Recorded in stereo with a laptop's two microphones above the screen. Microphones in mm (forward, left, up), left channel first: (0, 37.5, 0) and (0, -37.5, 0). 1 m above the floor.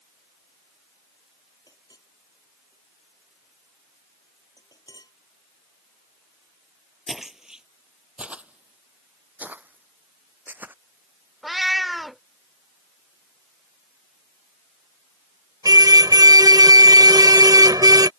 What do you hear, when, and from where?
1.7 s a clink: 60° left (ahead or behind)
7.1 s footsteps: 5° right (ahead or behind); by 10.7 s 25° right (ahead or behind)
11.4 s a cat meowing: centre (ahead or behind)
15.7 s a car horn: 60° right (ahead or behind)